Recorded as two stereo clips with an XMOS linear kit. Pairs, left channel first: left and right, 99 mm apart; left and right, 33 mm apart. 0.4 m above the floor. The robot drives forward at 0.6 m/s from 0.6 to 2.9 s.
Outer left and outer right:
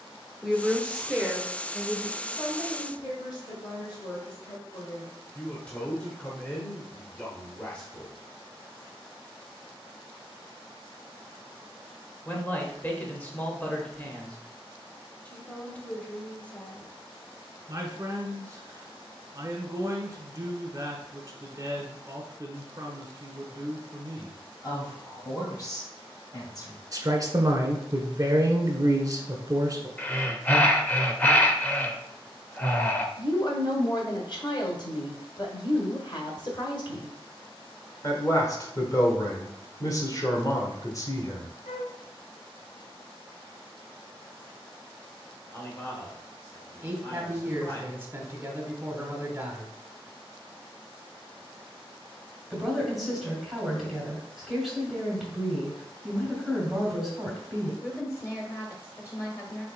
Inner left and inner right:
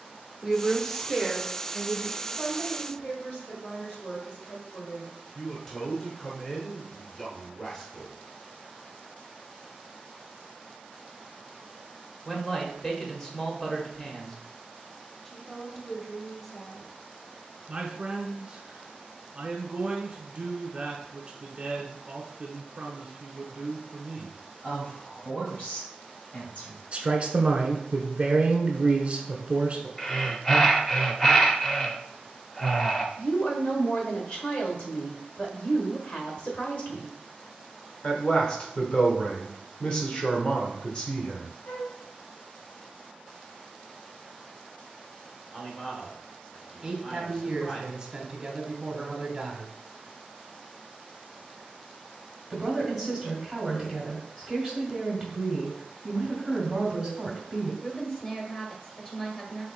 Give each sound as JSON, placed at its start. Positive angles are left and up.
{"t": 0.4, "sound": "a woman speaking", "side_deg": 0, "distance_m": 0.8}
{"t": 2.2, "sound": "a woman speaking", "side_deg": 50, "distance_m": 1.9}
{"t": 5.3, "sound": "a man speaking", "side_deg": 10, "distance_m": 0.9}
{"t": 12.2, "sound": "a man speaking", "side_deg": 15, "distance_m": 1.2}
{"t": 15.2, "sound": "a woman speaking", "side_deg": 15, "distance_m": 0.7}
{"t": 17.7, "sound": "a man speaking", "side_deg": -30, "distance_m": 1.0}
{"t": 24.6, "sound": "a woman speaking", "side_deg": 40, "distance_m": 1.9}
{"t": 26.9, "sound": "a man speaking", "side_deg": -35, "distance_m": 0.9}
{"t": 30.0, "sound": "breathing", "side_deg": 15, "distance_m": 0.6}
{"t": 33.2, "sound": "a woman speaking", "side_deg": 50, "distance_m": 1.3}
{"t": 38.0, "sound": "a man speaking", "side_deg": 35, "distance_m": 1.0}
{"t": 41.6, "sound": "a flute", "side_deg": 60, "distance_m": 0.5}
{"t": 45.5, "sound": "a man speaking", "side_deg": 25, "distance_m": 1.4}
{"t": 46.8, "sound": "a man speaking", "side_deg": -20, "distance_m": 1.0}
{"t": 52.5, "sound": "a woman speaking", "side_deg": 0, "distance_m": 2.5}
{"t": 57.8, "sound": "a woman speaking", "side_deg": 30, "distance_m": 1.1}